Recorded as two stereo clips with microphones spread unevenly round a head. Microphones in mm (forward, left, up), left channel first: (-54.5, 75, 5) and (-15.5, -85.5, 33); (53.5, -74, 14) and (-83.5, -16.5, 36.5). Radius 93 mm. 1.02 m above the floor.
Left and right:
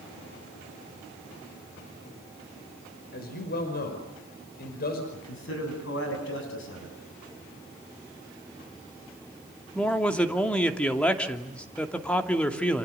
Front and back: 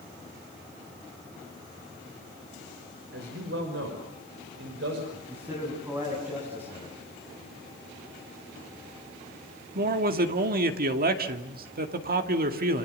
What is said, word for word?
As you well know, he doesn't consider the Poetic Justice Center. Nor was it only at the elections that the popular feeling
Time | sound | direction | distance
3.1 | a man speaking | 135° left | 5.5 m
5.1 | a man speaking | 80° left | 8 m
9.8 | a man speaking | 175° right | 2.5 m